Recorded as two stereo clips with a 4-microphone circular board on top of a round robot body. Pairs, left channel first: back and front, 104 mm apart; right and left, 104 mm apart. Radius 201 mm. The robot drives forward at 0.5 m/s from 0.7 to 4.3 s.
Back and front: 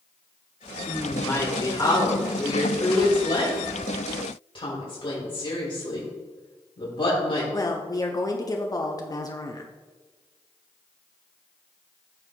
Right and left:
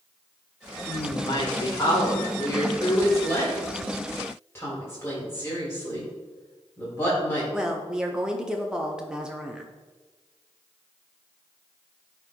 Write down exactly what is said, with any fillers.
Might be hollow, weird through its leg, Tom explained seriously. The butt might. Well, we are going to give a ball to Mazarin.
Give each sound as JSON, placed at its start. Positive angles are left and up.
{"t": 0.9, "sound": "a woman speaking", "azimuth_deg": -115, "distance_m": 1.7}
{"t": 7.5, "sound": "a woman speaking", "azimuth_deg": 170, "distance_m": 1.0}